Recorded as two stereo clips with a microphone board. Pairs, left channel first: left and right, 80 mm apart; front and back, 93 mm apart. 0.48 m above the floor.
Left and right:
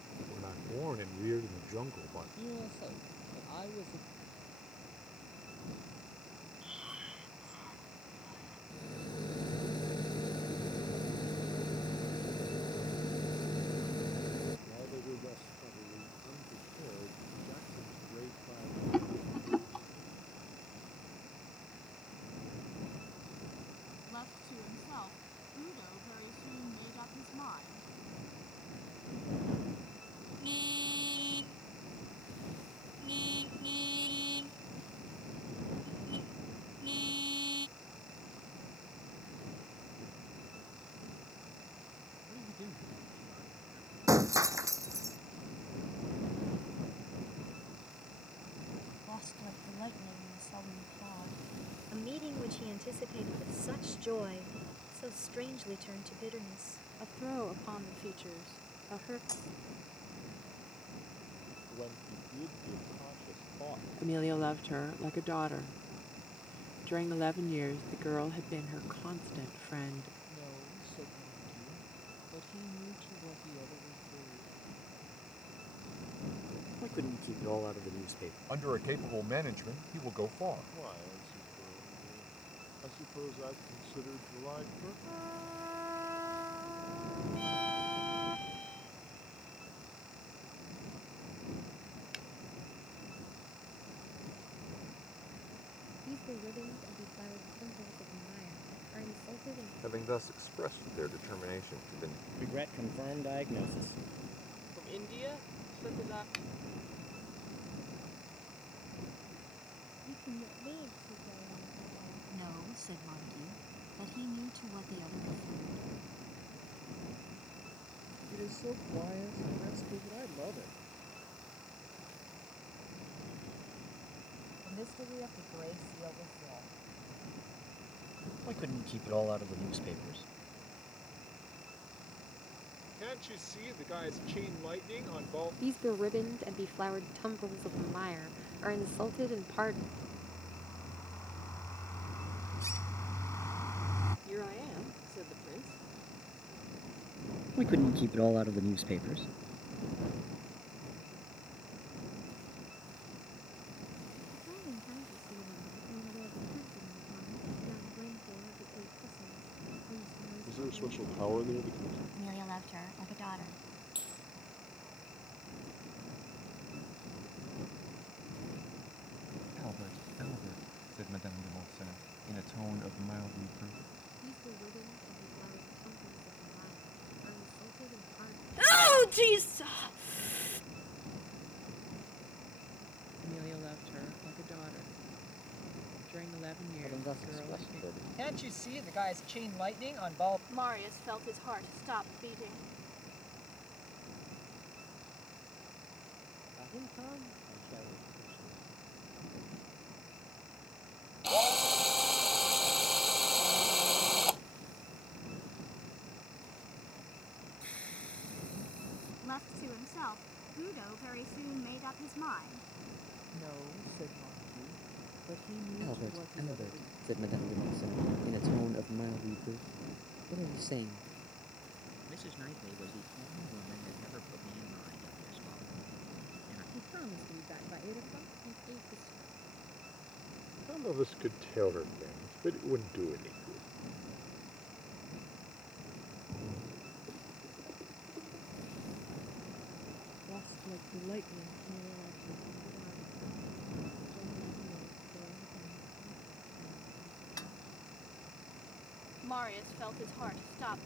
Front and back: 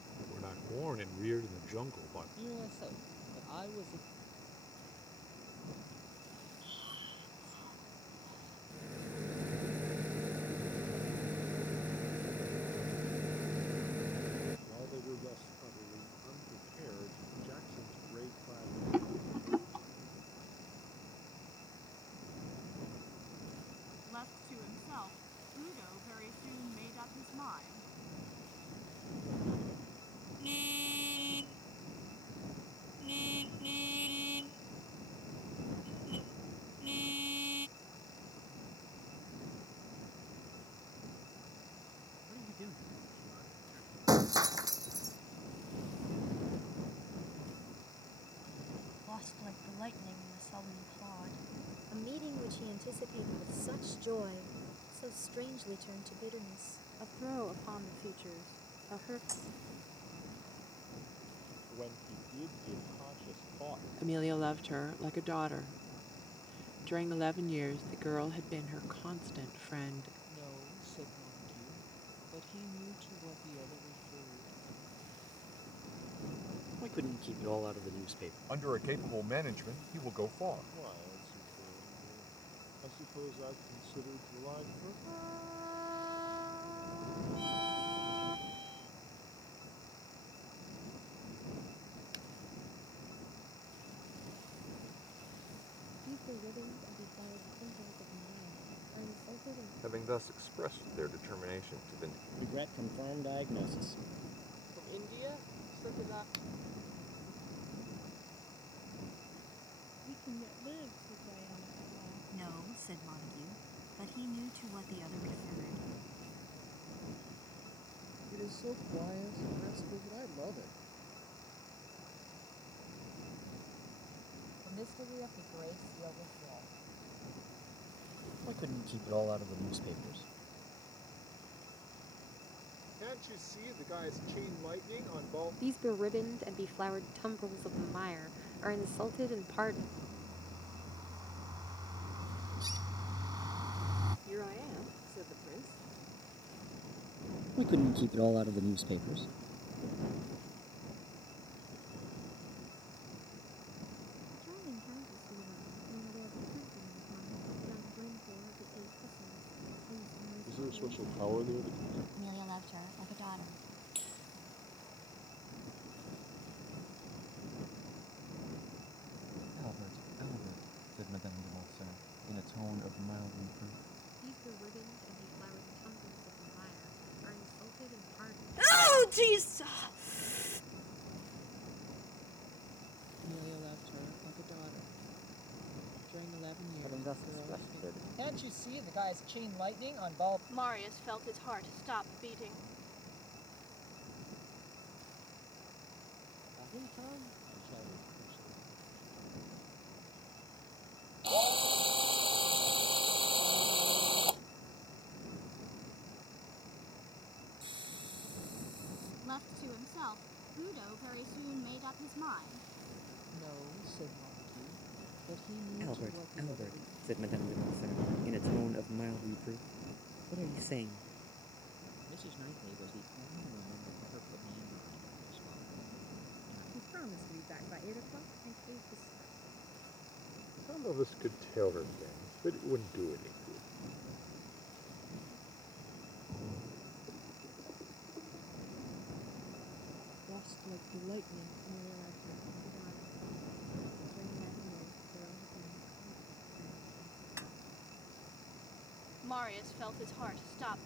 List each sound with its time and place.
0.3 s a man speaking: 90° right
2.4 s a man speaking: 95° left
6.6 s breathing: 170° right
8.7 s a rattle: 110° left
14.7 s a man speaking: 85° left
18.9 s a rattle: 155° left
24.1 s a woman speaking: 110° left
30.4 s a car horn: 110° right
42.3 s a man speaking: 120° right
44.1 s breaking glass: 135° right
49.1 s a woman speaking: 80° left
51.9 s a woman speaking: 165° right
57.0 s a woman speaking: 175° right
59.3 s breaking glass: 130° left
61.7 s a man speaking: 100° left
64.0 s a woman speaking: 85° left
70.3 s a woman speaking: 90° left
76.8 s a man speaking: 110° left
78.5 s a man speaking: 130° right
80.7 s a man speaking: 175° left
85.0 s a trumpet: 140° right
87.4 s a violin: 165° left
92.1 s a finger snap: 170° right
96.1 s a woman speaking: straight behind
99.8 s a man speaking: 130° left
102.4 s a man speaking: 150° right
104.8 s a woman speaking: 160° left
106.3 s a finger snap: 175° left
110.0 s a woman speaking: 70° left
112.3 s a woman speaking: 115° right
118.3 s a man speaking: 140° right
124.7 s a woman speaking: 145° right
128.5 s a man speaking: 165° left
133.0 s a woman speaking: 170° right
135.6 s a woman speaking: 135° right
139.8 s a bird: 140° left
144.3 s a woman speaking: 155° left
147.6 s a man speaking: 165° right
154.3 s a woman speaking: 140° left
160.5 s a man speaking: 175° left
162.1 s a woman speaking: 160° left
163.9 s a bell: 85° left
169.6 s a man speaking: 170° right
174.2 s a woman speaking: 80° left
178.5 s a shout: 40° left
183.2 s a woman speaking: 165° right
186.8 s a man speaking: 115° left
188.2 s a woman speaking: 175° left
190.5 s a woman speaking: 65° right
196.6 s a man speaking: 155° right
201.2 s a drill: 175° right
207.6 s a hiss: 165° left
209.2 s a woman speaking: 145° left
213.3 s a woman speaking: 155° right
215.8 s a man speaking: 115° right
222.1 s a man speaking: straight behind
226.7 s a woman speaking: 120° right
230.7 s a man speaking: 20° right
236.3 s a splash: 120° right
240.3 s a woman speaking: 160° left
241.6 s a woman speaking: 60° left
247.4 s a snare drum: 125° left
249.2 s a woman speaking: 70° left